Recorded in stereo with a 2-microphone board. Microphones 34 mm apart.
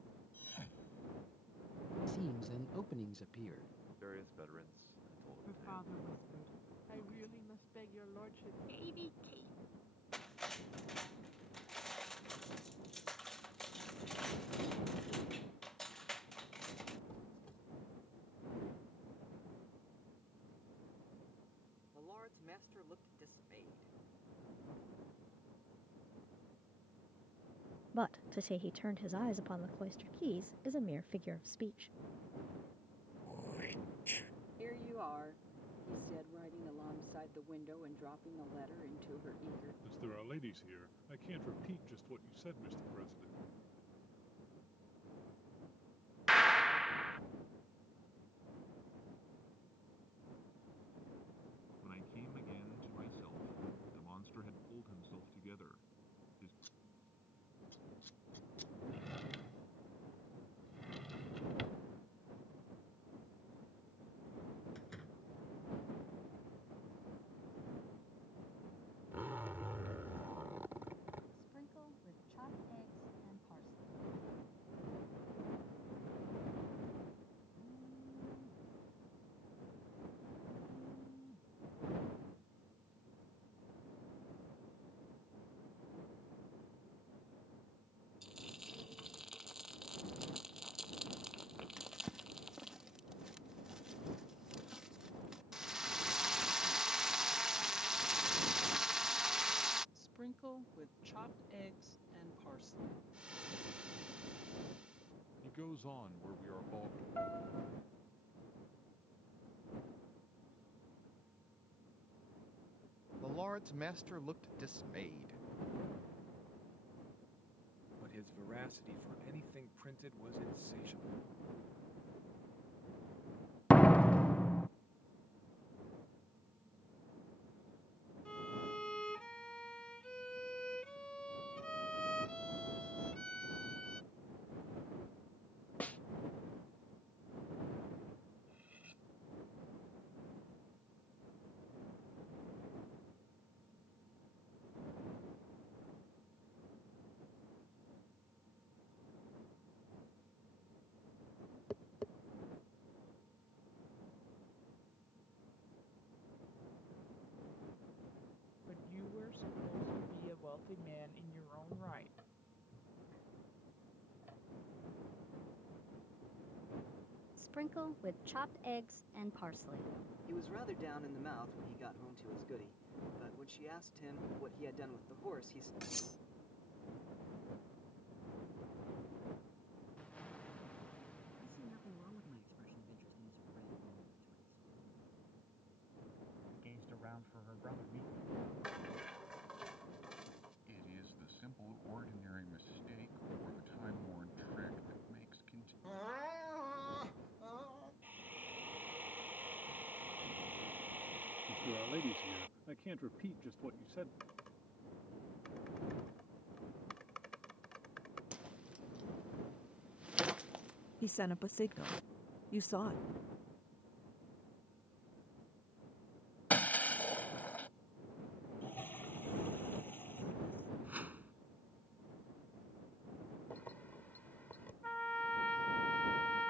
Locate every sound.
0.3 s a thud: 75° left (ahead or behind)
2.1 s a man speaking: 15° left (ahead or behind)
4.0 s a man speaking: 85° right
5.5 s a woman speaking: 75° left (ahead or behind)
6.9 s a woman speaking: 60° left (ahead or behind)
8.7 s a woman speaking: 60° left (ahead or behind)
10.1 s cutlery clinking: 10° left (ahead or behind)
17.1 s a squeak: 35° left (ahead or behind)
21.9 s a man speaking: 80° right
27.9 s a woman speaking: 40° right (ahead or behind)
33.3 s throat clearing: 80° left
34.6 s a woman speaking: 55° right (ahead or behind)
39.8 s a man speaking: centre (ahead or behind)
46.3 s a gunshot: 15° right (ahead or behind)
51.8 s a man speaking: 60° left (ahead or behind)
56.6 s scissors: 70° left (ahead or behind)
58.9 s a drawer: 5° left (ahead or behind)
64.8 s a door slam: 10° left (ahead or behind)
69.1 s a zipper: 75° right (ahead or behind)
71.3 s a woman speaking: 25° left (ahead or behind)
77.5 s a phone buzzing: 75° left (ahead or behind)
88.2 s frying: 15° right (ahead or behind)
91.8 s a drawer: 20° right (ahead or behind)
95.5 s a drill: 20° right (ahead or behind)
100.0 s a woman speaking: 10° right (ahead or behind)
103.1 s frying: 35° right (ahead or behind)
105.4 s a man speaking: 40° left (ahead or behind)
107.2 s a piano: 70° left (ahead or behind)
113.2 s a man speaking: 35° right (ahead or behind)
118.0 s a man speaking: 65° right (ahead or behind)
123.7 s a door slam: 40° left (ahead or behind)
128.2 s a violin: 30° left (ahead or behind)
135.8 s a snare drum: 45° left (ahead or behind)
138.5 s cutlery clinking: 50° right (ahead or behind)
151.7 s tapping: 25° left (ahead or behind)
158.7 s a woman speaking: 85° left
161.6 s a crack: 75° right (ahead or behind)
167.4 s a woman speaking: 75° right (ahead or behind)
170.3 s a man speaking: 35° left (ahead or behind)
175.8 s cutlery clinking: 10° left (ahead or behind)
180.0 s an explosion: 40° left (ahead or behind)
181.4 s a man speaking: 85° right
186.5 s a man speaking: 60° right (ahead or behind)
188.6 s a rattle: 25° right (ahead or behind)
190.7 s a man speaking: 55° right (ahead or behind)
195.8 s crying: 5° right (ahead or behind)
198.0 s a drill: 60° right (ahead or behind)
201.5 s a man speaking: 50° right (ahead or behind)
204.2 s typing on a keyboard: 20° left (ahead or behind)
208.3 s a whoosh: 35° right (ahead or behind)
211.0 s a woman speaking: 75° left (ahead or behind)
216.5 s breaking glass: 55° left (ahead or behind)
218.6 s a toilet flushing: 70° left (ahead or behind)
220.8 s a whoosh: 55° right (ahead or behind)
223.5 s keys jangling: 60° left (ahead or behind)
224.8 s a trumpet: 40° left (ahead or behind)